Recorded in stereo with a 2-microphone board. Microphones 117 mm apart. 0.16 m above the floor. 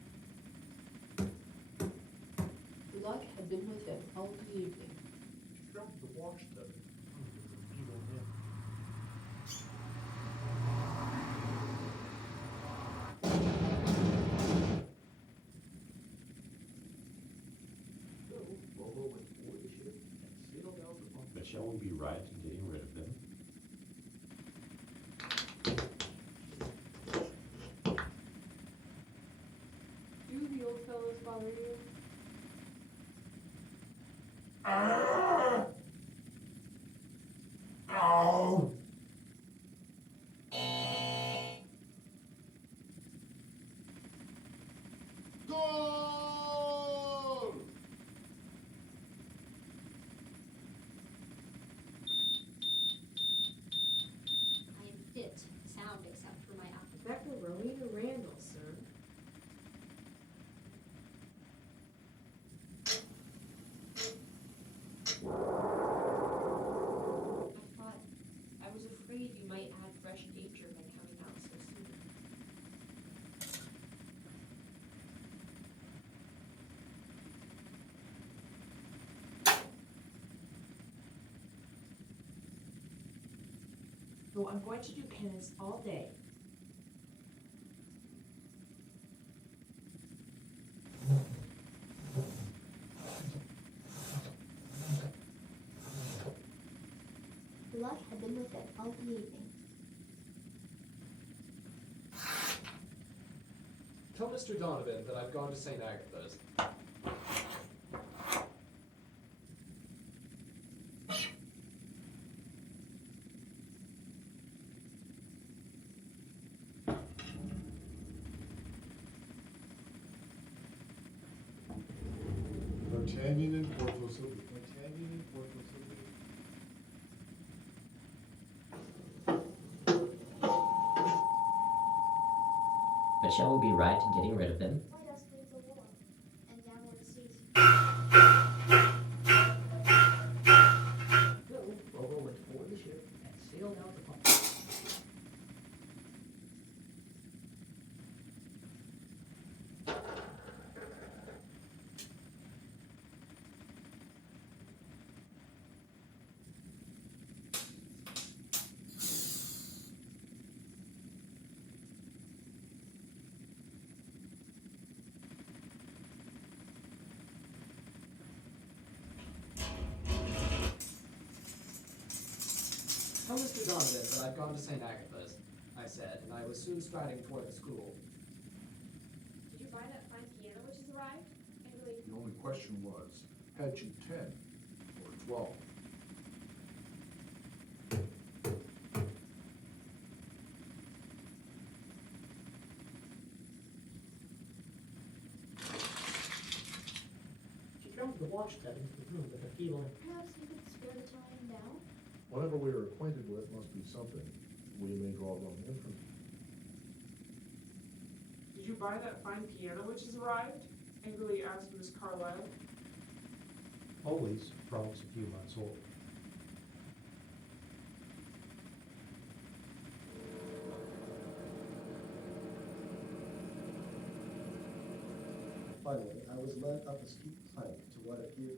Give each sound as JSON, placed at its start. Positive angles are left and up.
{"t": 1.2, "sound": "knocking", "side_deg": 10, "distance_m": 1.0}
{"t": 2.9, "sound": "a woman speaking", "side_deg": -45, "distance_m": 2.0}
{"t": 5.5, "sound": "a man speaking", "side_deg": -10, "distance_m": 1.3}
{"t": 7.2, "sound": "a bird", "side_deg": 10, "distance_m": 1.3}
{"t": 13.2, "sound": "an explosion", "side_deg": -35, "distance_m": 1.5}
{"t": 18.3, "sound": "a man speaking", "side_deg": -20, "distance_m": 1.2}
{"t": 21.3, "sound": "a man speaking", "side_deg": 20, "distance_m": 1.4}
{"t": 25.2, "sound": "a crack", "side_deg": -5, "distance_m": 0.8}
{"t": 30.3, "sound": "a woman speaking", "side_deg": -20, "distance_m": 1.0}
{"t": 34.6, "sound": "a shout", "side_deg": 20, "distance_m": 1.6}
{"t": 40.5, "sound": "a buzzer", "side_deg": 20, "distance_m": 1.2}
{"t": 45.5, "sound": "a shout", "side_deg": -35, "distance_m": 1.6}
{"t": 52.1, "sound": "an alarm", "side_deg": -15, "distance_m": 1.9}
{"t": 54.7, "sound": "a woman speaking", "side_deg": -40, "distance_m": 1.4}
{"t": 56.9, "sound": "a woman speaking", "side_deg": -25, "distance_m": 1.7}
{"t": 62.9, "sound": "ticking", "side_deg": -30, "distance_m": 1.2}
{"t": 65.2, "sound": "an explosion", "side_deg": -10, "distance_m": 1.2}
{"t": 67.5, "sound": "a woman speaking", "side_deg": -60, "distance_m": 2.0}
{"t": 73.4, "sound": "a camera shutter", "side_deg": -25, "distance_m": 1.0}
{"t": 79.5, "sound": "breaking glass", "side_deg": -35, "distance_m": 1.3}
{"t": 84.3, "sound": "a woman speaking", "side_deg": -5, "distance_m": 1.6}
{"t": 90.9, "sound": "a whoosh", "side_deg": -45, "distance_m": 2.0}
{"t": 97.7, "sound": "a woman speaking", "side_deg": -20, "distance_m": 1.5}
{"t": 102.1, "sound": "tearing paper", "side_deg": -10, "distance_m": 0.6}
{"t": 104.1, "sound": "a man speaking", "side_deg": -40, "distance_m": 1.7}
{"t": 106.6, "sound": "scissors", "side_deg": -60, "distance_m": 0.8}
{"t": 111.1, "sound": "a guitar", "side_deg": -55, "distance_m": 0.5}
{"t": 116.9, "sound": "a drawer", "side_deg": 15, "distance_m": 0.7}
{"t": 122.9, "sound": "a man speaking", "side_deg": -50, "distance_m": 1.8}
{"t": 124.5, "sound": "a man speaking", "side_deg": -35, "distance_m": 1.5}
{"t": 128.7, "sound": "footsteps", "side_deg": -20, "distance_m": 1.5}
{"t": 130.5, "sound": "an alarm", "side_deg": 0, "distance_m": 1.5}
{"t": 133.2, "sound": "a man speaking", "side_deg": -5, "distance_m": 1.9}
{"t": 134.9, "sound": "a woman speaking", "side_deg": 25, "distance_m": 1.5}
{"t": 137.6, "sound": "hammering", "side_deg": -40, "distance_m": 2.0}
{"t": 141.5, "sound": "a man speaking", "side_deg": -5, "distance_m": 1.4}
{"t": 144.2, "sound": "breaking glass", "side_deg": -20, "distance_m": 1.8}
{"t": 149.9, "sound": "a dropped coin", "side_deg": -50, "distance_m": 1.4}
{"t": 152.0, "sound": "a splash", "side_deg": -25, "distance_m": 1.9}
{"t": 157.5, "sound": "a pop", "side_deg": -40, "distance_m": 2.0}
{"t": 158.9, "sound": "laughter", "side_deg": -30, "distance_m": 1.3}
{"t": 169.0, "sound": "a rattle", "side_deg": -20, "distance_m": 0.8}
{"t": 170.8, "sound": "cutlery clinking", "side_deg": 20, "distance_m": 0.7}
{"t": 173.2, "sound": "a man speaking", "side_deg": -35, "distance_m": 1.6}
{"t": 179.5, "sound": "a woman speaking", "side_deg": -50, "distance_m": 2.0}
{"t": 182.0, "sound": "a man speaking", "side_deg": -20, "distance_m": 1.1}
{"t": 187.9, "sound": "knocking", "side_deg": 10, "distance_m": 1.3}
{"t": 193.9, "sound": "crumpling", "side_deg": 0, "distance_m": 0.8}
{"t": 197.8, "sound": "a man speaking", "side_deg": -45, "distance_m": 2.0}
{"t": 200.0, "sound": "a woman speaking", "side_deg": 25, "distance_m": 1.3}
{"t": 202.3, "sound": "a man speaking", "side_deg": -30, "distance_m": 1.5}
{"t": 208.6, "sound": "a woman speaking", "side_deg": 20, "distance_m": 1.3}
{"t": 214.0, "sound": "a man speaking", "side_deg": 30, "distance_m": 1.2}
{"t": 220.1, "sound": "a microwave", "side_deg": -20, "distance_m": 1.0}
{"t": 225.8, "sound": "a man speaking", "side_deg": -45, "distance_m": 1.4}